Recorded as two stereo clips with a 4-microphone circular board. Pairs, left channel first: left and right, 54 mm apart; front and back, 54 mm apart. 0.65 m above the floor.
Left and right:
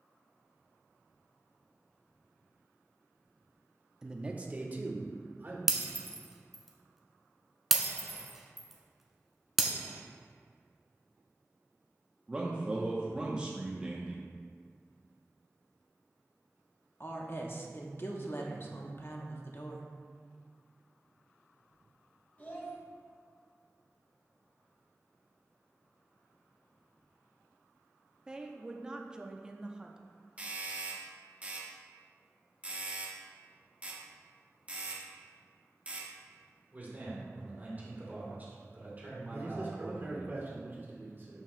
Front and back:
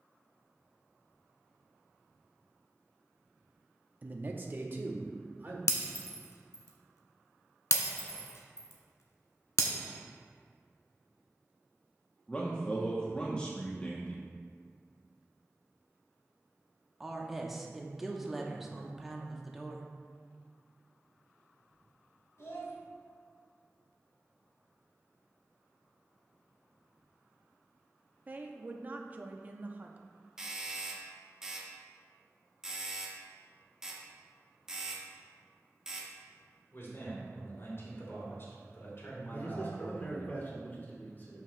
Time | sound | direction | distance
4.0 | a man speaking | 160° right | 0.7 m
5.7 | breaking glass | 5° right | 1.1 m
12.3 | a man speaking | 40° right | 0.8 m
17.0 | a woman speaking | 95° left | 0.9 m
22.4 | a child speaking | 30° left | 2 m
28.3 | a woman speaking | 155° right | 0.7 m
30.4 | a doorbell | 115° right | 1.2 m
36.7 | a man speaking | 35° right | 3 m
39.3 | a man speaking | 45° right | 2 m